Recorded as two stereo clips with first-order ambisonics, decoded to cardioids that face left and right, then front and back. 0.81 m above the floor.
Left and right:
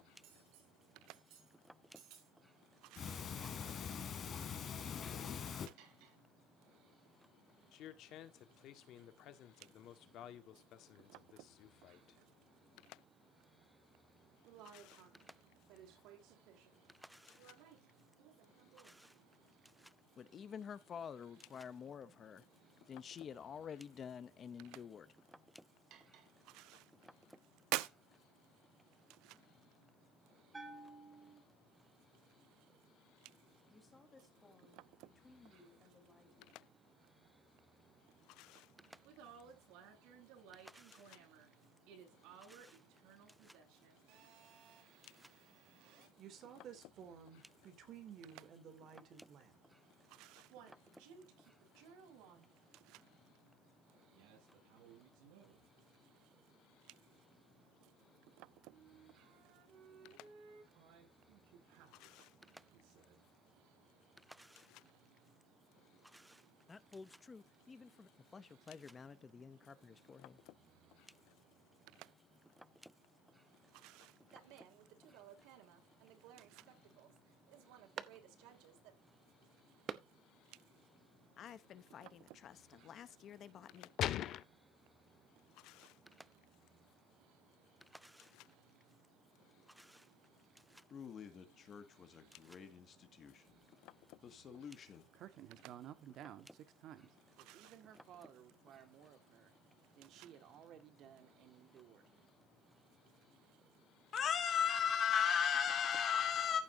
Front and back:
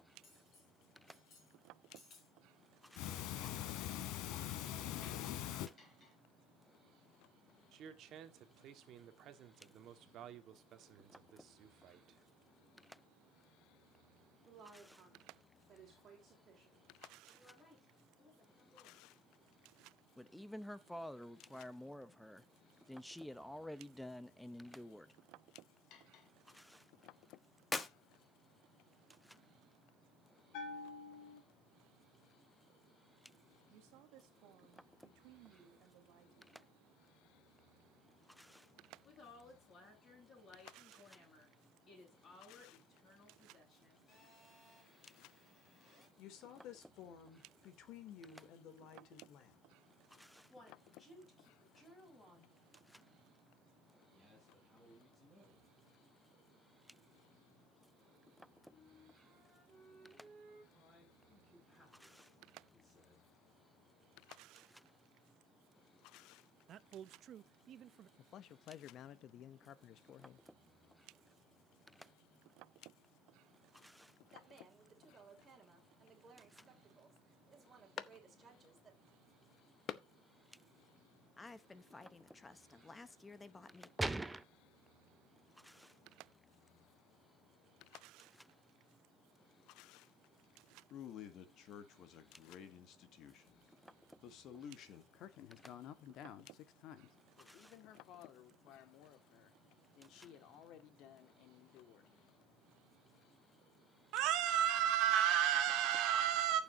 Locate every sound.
0.2 s cutlery clinking: 60° right, 9 m
3.0 s ticking: 30° left, 1.6 m
5.8 s cutlery clinking: 70° right, 8 m
7.7 s a man speaking: 130° left, 1.6 m
14.4 s a woman speaking: 120° right, 3.5 m
17.4 s a woman speaking: 80° right, 7 m
20.2 s a man speaking: 85° left, 0.6 m
25.9 s cutlery clinking: 45° right, 2 m
27.7 s a clap: 80° right, 0.8 m
30.5 s a bell: 10° right, 3.5 m
33.7 s a woman speaking: 165° left, 2.5 m
39.0 s a woman speaking: 65° right, 8.5 m
44.1 s a phone buzzing: 60° right, 9 m
46.2 s a woman speaking: 35° right, 2.5 m
50.5 s a woman speaking: 75° right, 5.5 m
54.1 s a man speaking: 90° right, 7 m
58.7 s a flute: 75° right, 5 m
60.7 s a man speaking: 80° right, 8.5 m
66.7 s a man speaking: 155° left, 0.6 m
68.2 s a man speaking: 30° left, 0.6 m
74.3 s a woman speaking: 105° right, 3.5 m
78.0 s a clap: 35° right, 0.8 m
81.4 s a woman speaking: 70° left, 0.8 m
84.0 s a gunshot: 100° left, 0.5 m
90.9 s a man speaking: 35° left, 1.6 m
95.1 s a man speaking: 40° right, 1.4 m
97.4 s a man speaking: 40° right, 1.8 m
104.1 s a scream: 150° left, 2 m